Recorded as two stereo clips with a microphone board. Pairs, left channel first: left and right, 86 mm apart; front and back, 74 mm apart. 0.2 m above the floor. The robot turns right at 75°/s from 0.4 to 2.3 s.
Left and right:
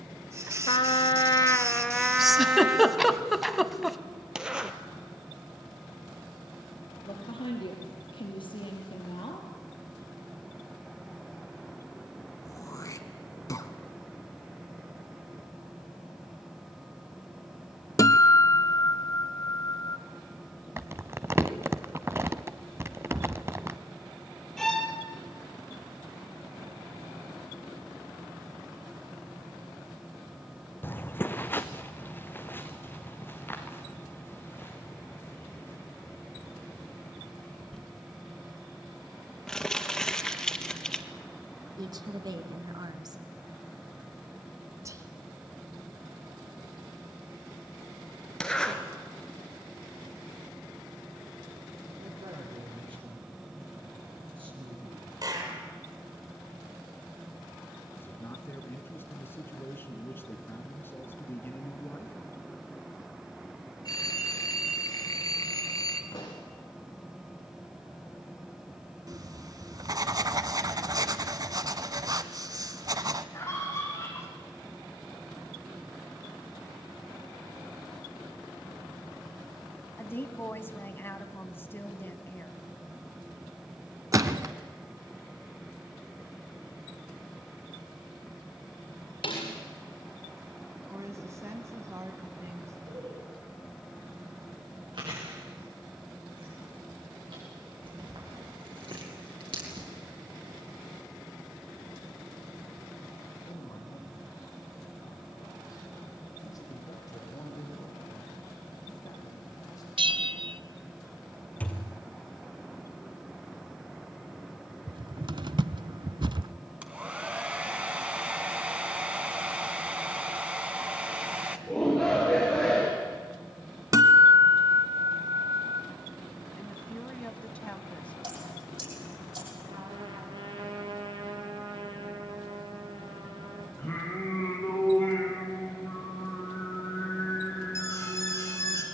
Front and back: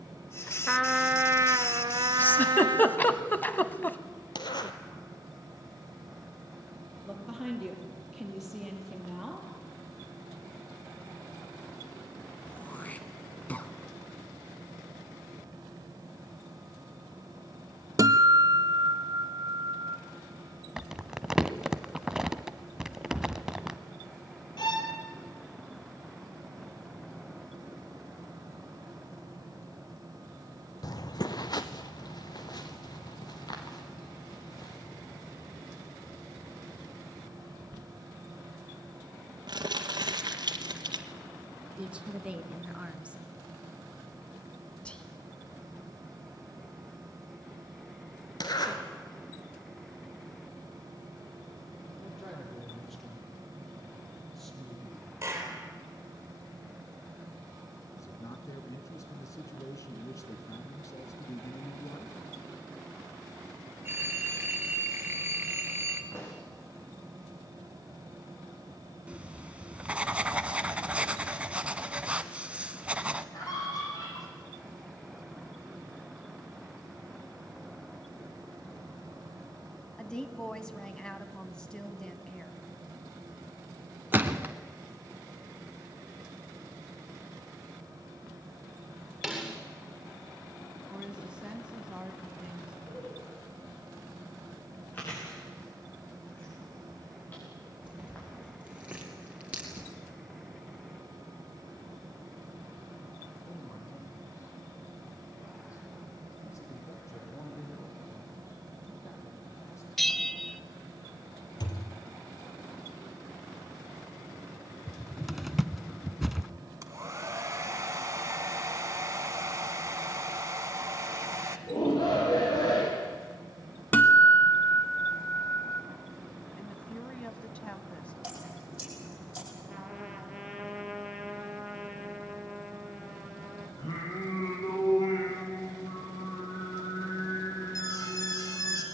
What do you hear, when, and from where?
0.7 s a trumpet: 80° left, 1.0 m; by 3.1 s 160° right, 1.0 m
2.2 s a giggle: 10° right, 1.2 m; by 4.0 s 5° right, 1.2 m
4.3 s a zipper: 10° right, 1.6 m
7.0 s a woman speaking: 95° left, 5 m
12.4 s throat clearing: 60° left, 1.6 m
18.0 s a guitar: 140° left, 0.9 m
20.8 s crumpling: 105° right, 0.9 m
24.6 s a violin: 5° left, 3.5 m
30.8 s footsteps: 25° left, 0.6 m
37.7 s crumpling: 175° left, 1.7 m
41.8 s a woman speaking: 110° right, 1.8 m
44.9 s whispering: 70° right, 1.8 m
48.4 s a zipper: 10° left, 2.5 m
52.0 s a man speaking: 90° right, 6.5 m
55.2 s a clap: 130° right, 4.5 m
58.0 s a man speaking: 30° left, 2.5 m
63.9 s a phone ringing: 125° left, 2.5 m
66.1 s a pop: 55° left, 5 m
69.1 s writing: 110° right, 1.0 m
73.3 s a scream: 30° left, 9.5 m
80.0 s a woman speaking: 70° left, 1.6 m
84.1 s a gunshot: 125° right, 1.4 m
89.2 s a snare drum: 90° left, 7 m
90.9 s a woman speaking: 115° right, 1.7 m
92.9 s laughter: 65° right, 6 m
94.9 s chewing: 65° right, 10 m
97.8 s tearing paper: 110° right, 4.5 m
103.4 s a man speaking: 45° left, 7 m
110.0 s a bell: 85° right, 0.6 m
111.6 s a thud: 15° left, 2.5 m
114.9 s a cupboard door: 95° right, 0.5 m
116.8 s a hair dryer: 160° right, 1.5 m
121.7 s a shout: 5° left, 3.5 m
123.9 s a guitar: 60° right, 1.0 m
126.5 s a woman speaking: 40° left, 1.0 m
128.2 s dripping: 105° right, 7.5 m
129.7 s a trumpet: 100° right, 2.5 m
133.8 s singing: 20° left, 8.5 m
137.8 s an alarm: 35° left, 3.5 m